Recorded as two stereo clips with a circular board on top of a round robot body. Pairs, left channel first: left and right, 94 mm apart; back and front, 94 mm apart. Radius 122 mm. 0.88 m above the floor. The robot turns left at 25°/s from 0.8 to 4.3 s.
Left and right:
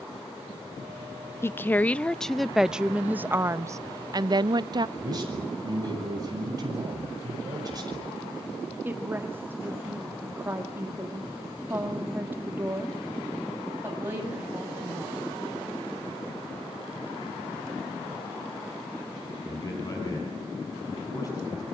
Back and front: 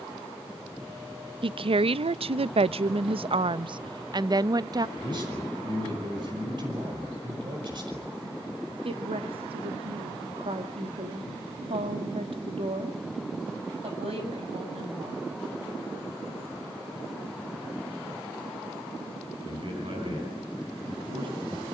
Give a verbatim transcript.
He carried her to the bedroom in his arms, and then went down. This is the room that we refused to walk just to. It rests with me, cried eagerly, following her to the door. But William called him. Bed by bed.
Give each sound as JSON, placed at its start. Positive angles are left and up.
{"t": 1.4, "sound": "a woman speaking", "azimuth_deg": 25, "distance_m": 0.7}
{"t": 5.0, "sound": "a man speaking", "azimuth_deg": -40, "distance_m": 7.0}
{"t": 8.8, "sound": "a woman speaking", "azimuth_deg": -20, "distance_m": 1.7}
{"t": 13.8, "sound": "a woman speaking", "azimuth_deg": -20, "distance_m": 8.5}
{"t": 19.4, "sound": "a man speaking", "azimuth_deg": 35, "distance_m": 7.0}